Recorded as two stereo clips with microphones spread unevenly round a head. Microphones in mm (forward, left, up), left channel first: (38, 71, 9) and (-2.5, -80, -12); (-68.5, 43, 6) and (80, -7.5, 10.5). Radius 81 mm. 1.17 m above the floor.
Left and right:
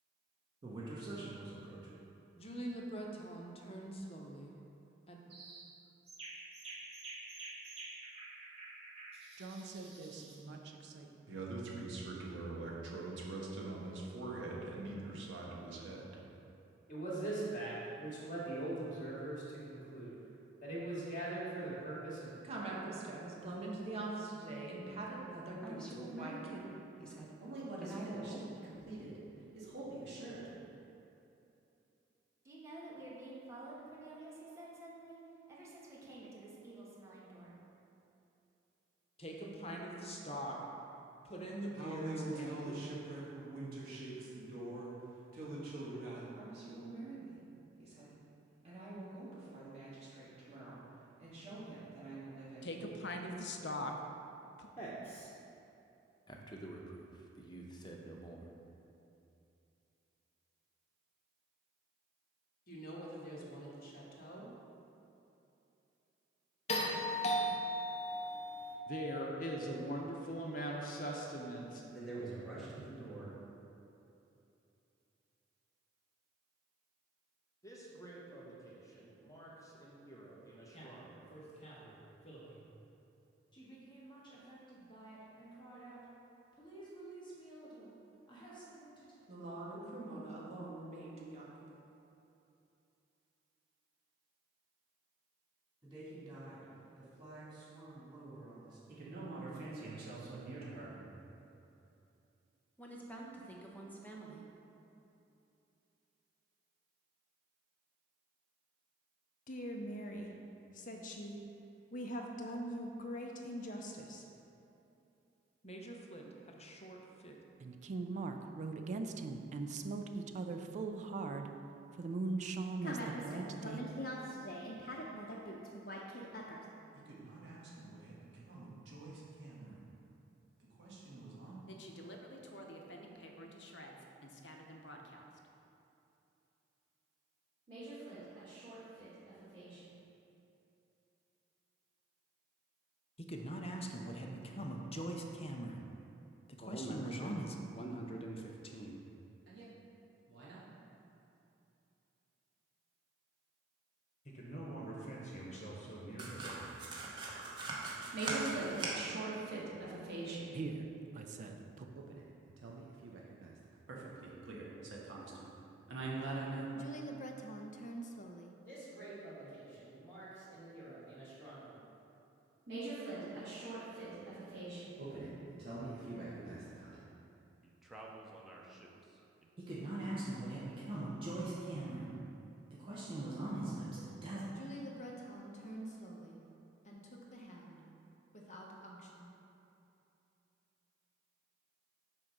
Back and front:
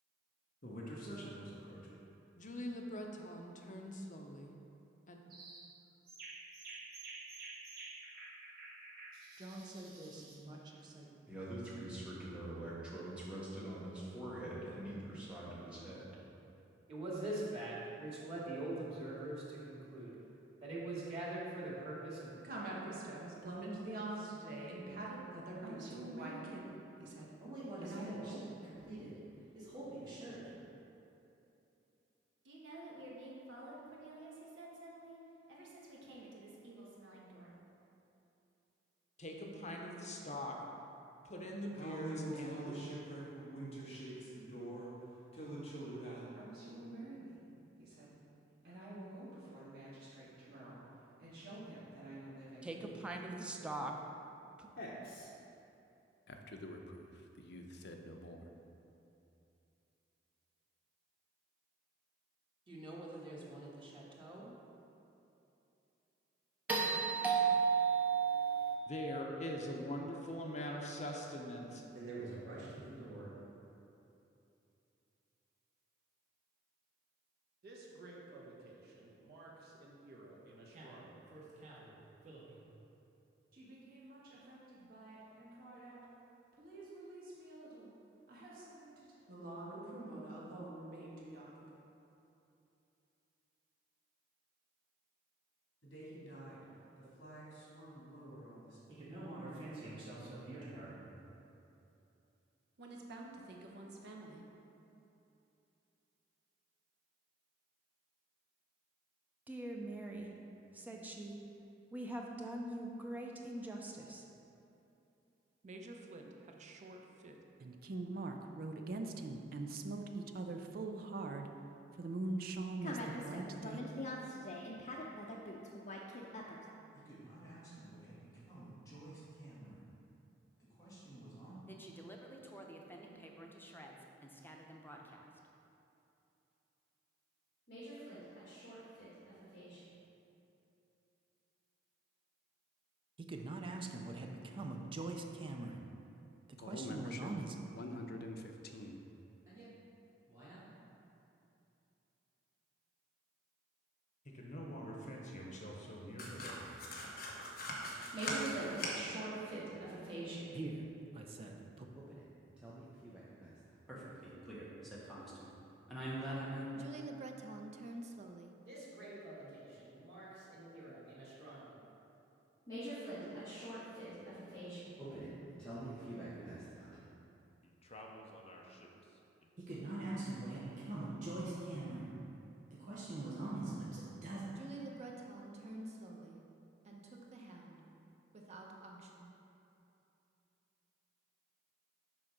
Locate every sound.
0.6 s a man speaking: 165° right, 0.9 m
2.4 s a woman speaking: 135° left, 0.7 m
5.3 s a bird: 55° right, 1.5 m
9.4 s a woman speaking: 85° right, 0.7 m
11.3 s a man speaking: 100° right, 1.3 m
16.9 s a man speaking: 35° left, 2 m
22.4 s a woman speaking: 55° right, 1.4 m
25.6 s a woman speaking: 10° right, 1.2 m
27.4 s a man speaking: 85° right, 1.7 m
32.5 s a woman speaking: 35° right, 1.5 m
39.2 s a woman speaking: 130° left, 0.8 m
41.7 s a man speaking: 145° right, 1.9 m
46.4 s a woman speaking: 55° right, 1.6 m
52.6 s a woman speaking: 65° left, 0.6 m
54.8 s a man speaking: 155° left, 0.9 m
56.3 s a man speaking: 140° left, 0.7 m
62.7 s a woman speaking: 40° left, 1.4 m
66.7 s a doorbell: 55° left, 0.8 m
68.9 s a woman speaking: 120° left, 0.6 m
71.9 s a man speaking: 15° right, 2 m
77.6 s a man speaking: 5° left, 1.4 m
80.7 s a man speaking: 25° left, 1.3 m
83.5 s a woman speaking: 15° left, 1.4 m
89.3 s a woman speaking: 60° right, 1.7 m
95.8 s a woman speaking: 170° right, 2.5 m
98.9 s a man speaking: 80° right, 2 m
102.8 s a woman speaking: 5° right, 1.1 m
109.5 s a woman speaking: 60° left, 0.6 m
115.6 s a woman speaking: 25° left, 0.7 m
117.6 s a woman speaking: 60° right, 0.5 m
122.8 s a woman speaking: 115° left, 0.6 m
126.9 s a man speaking: 125° right, 1.8 m
131.7 s a woman speaking: 85° left, 0.7 m
137.7 s a woman speaking: 170° right, 1.7 m
143.2 s a man speaking: 30° left, 0.6 m
146.6 s a man speaking: 135° left, 0.6 m
149.4 s a man speaking: 90° right, 2.5 m
154.2 s a man speaking: 125° left, 0.9 m
156.2 s scissors: 165° right, 0.9 m
158.1 s a woman speaking: 80° right, 1.6 m
160.5 s a man speaking: 75° right, 0.6 m
161.9 s a man speaking: 100° right, 0.6 m
163.9 s a man speaking: 110° right, 1.4 m
166.8 s a woman speaking: 30° left, 0.6 m
168.7 s a man speaking: 5° right, 2.5 m
172.7 s a woman speaking: 130° right, 2 m
175.0 s a man speaking: 115° right, 1.6 m
177.6 s a man speaking: 175° left, 0.7 m
179.6 s a man speaking: 55° right, 1.1 m
184.5 s a woman speaking: 30° left, 1.0 m